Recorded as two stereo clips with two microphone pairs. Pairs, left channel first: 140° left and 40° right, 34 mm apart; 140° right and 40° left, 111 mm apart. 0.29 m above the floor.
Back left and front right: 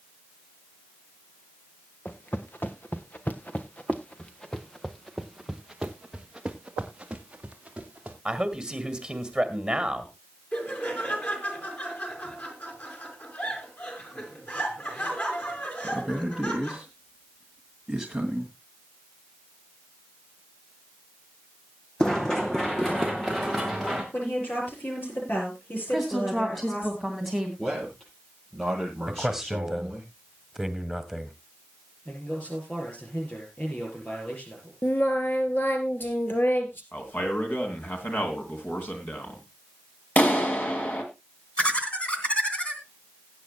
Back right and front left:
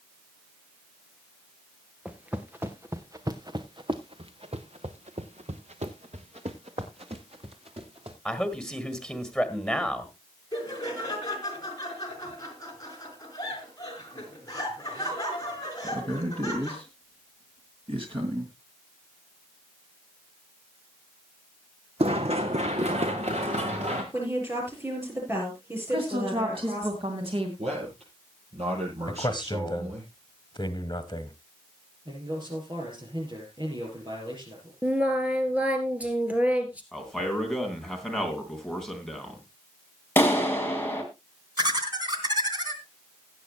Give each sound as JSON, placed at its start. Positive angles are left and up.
{"t": 2.0, "sound": "footsteps", "azimuth_deg": 120, "distance_m": 1.9}
{"t": 8.2, "sound": "a man speaking", "azimuth_deg": -60, "distance_m": 1.6}
{"t": 10.5, "sound": "laughter", "azimuth_deg": 165, "distance_m": 5.0}
{"t": 15.8, "sound": "a man speaking", "azimuth_deg": 35, "distance_m": 2.0}
{"t": 22.0, "sound": "running footsteps", "azimuth_deg": 65, "distance_m": 1.0}
{"t": 24.1, "sound": "a woman speaking", "azimuth_deg": 110, "distance_m": 6.5}
{"t": 25.9, "sound": "a woman speaking", "azimuth_deg": 45, "distance_m": 2.5}
{"t": 27.6, "sound": "a man speaking", "azimuth_deg": 60, "distance_m": 7.5}
{"t": 29.1, "sound": "a man speaking", "azimuth_deg": -120, "distance_m": 1.2}
{"t": 32.0, "sound": "a man speaking", "azimuth_deg": 90, "distance_m": 6.0}
{"t": 34.8, "sound": "singing", "azimuth_deg": 120, "distance_m": 1.7}
{"t": 36.9, "sound": "a man speaking", "azimuth_deg": 135, "distance_m": 3.0}
{"t": 40.2, "sound": "a clap", "azimuth_deg": 155, "distance_m": 2.0}
{"t": 41.6, "sound": "laughter", "azimuth_deg": 85, "distance_m": 2.5}